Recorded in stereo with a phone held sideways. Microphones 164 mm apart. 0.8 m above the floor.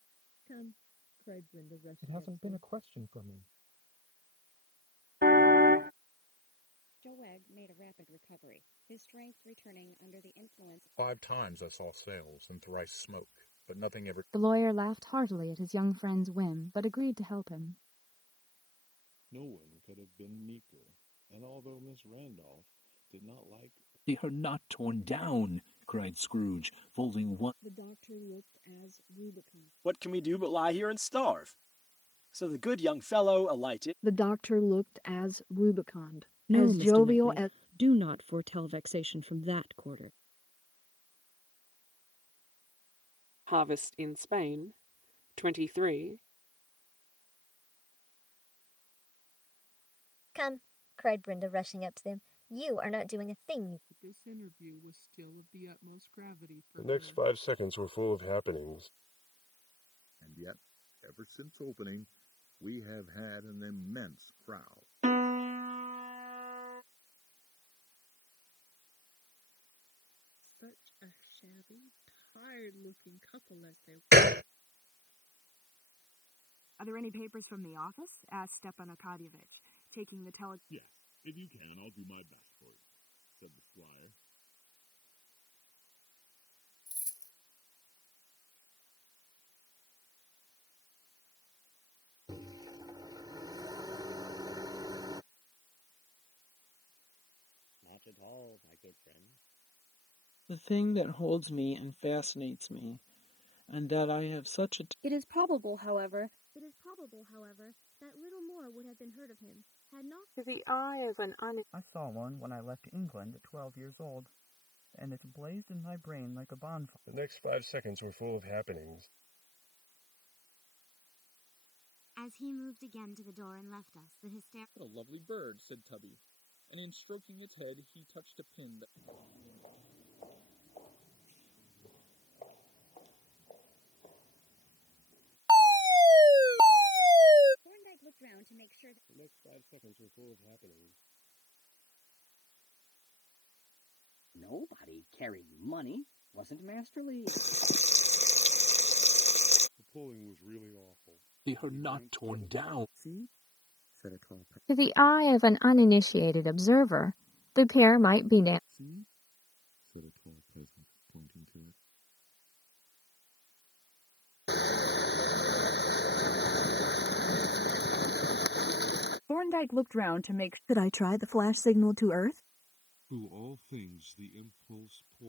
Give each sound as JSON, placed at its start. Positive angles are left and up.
{"t": 0.5, "sound": "a woman speaking", "side_deg": 50}
{"t": 2.0, "sound": "a man speaking", "side_deg": -35}
{"t": 5.2, "sound": "a car horn", "side_deg": -65}
{"t": 7.0, "sound": "a woman speaking", "side_deg": 70}
{"t": 11.0, "sound": "a man speaking", "side_deg": 75}
{"t": 14.3, "sound": "a woman speaking", "side_deg": -25}
{"t": 19.3, "sound": "a man speaking", "side_deg": -35}
{"t": 24.1, "sound": "a man speaking", "side_deg": 40}
{"t": 27.6, "sound": "a woman speaking", "side_deg": 85}
{"t": 29.9, "sound": "a man speaking", "side_deg": 0}
{"t": 34.0, "sound": "a woman speaking", "side_deg": 10}
{"t": 36.5, "sound": "a woman speaking", "side_deg": -40}
{"t": 43.5, "sound": "a woman speaking", "side_deg": -50}
{"t": 50.4, "sound": "a woman speaking", "side_deg": -5}
{"t": 53.9, "sound": "a woman speaking", "side_deg": -65}
{"t": 56.8, "sound": "a man speaking", "side_deg": 35}
{"t": 60.2, "sound": "a man speaking", "side_deg": -20}
{"t": 65.0, "sound": "a piano", "side_deg": -45}
{"t": 70.4, "sound": "a woman speaking", "side_deg": 85}
{"t": 74.1, "sound": "a gunshot", "side_deg": -80}
{"t": 76.8, "sound": "a woman speaking", "side_deg": -10}
{"t": 80.7, "sound": "a man speaking", "side_deg": 45}
{"t": 86.9, "sound": "keys jangling", "side_deg": 25}
{"t": 92.3, "sound": "a microwave", "side_deg": -25}
{"t": 97.8, "sound": "a man speaking", "side_deg": 65}
{"t": 100.5, "sound": "a woman speaking", "side_deg": 40}
{"t": 105.0, "sound": "a woman speaking", "side_deg": -65}
{"t": 106.5, "sound": "a woman speaking", "side_deg": 0}
{"t": 110.4, "sound": "a woman speaking", "side_deg": 20}
{"t": 111.7, "sound": "a man speaking", "side_deg": -15}
{"t": 117.1, "sound": "a man speaking", "side_deg": -65}
{"t": 122.2, "sound": "a woman speaking", "side_deg": -5}
{"t": 124.8, "sound": "a man speaking", "side_deg": -35}
{"t": 129.0, "sound": "footsteps", "side_deg": 40}
{"t": 135.5, "sound": "a fire alarm", "side_deg": -25}
{"t": 137.7, "sound": "a woman speaking", "side_deg": 85}
{"t": 139.1, "sound": "a man speaking", "side_deg": 40}
{"t": 144.3, "sound": "a man speaking", "side_deg": 65}
{"t": 147.3, "sound": "frying", "side_deg": 40}
{"t": 149.8, "sound": "a man speaking", "side_deg": 5}
{"t": 151.5, "sound": "a man speaking", "side_deg": -30}
{"t": 153.0, "sound": "a man speaking", "side_deg": 15}
{"t": 154.7, "sound": "a woman speaking", "side_deg": 20}
{"t": 158.7, "sound": "a man speaking", "side_deg": -55}
{"t": 164.5, "sound": "crushing", "side_deg": 90}
{"t": 169.3, "sound": "a woman speaking", "side_deg": 15}
{"t": 170.7, "sound": "a woman speaking", "side_deg": 15}
{"t": 173.1, "sound": "a man speaking", "side_deg": -45}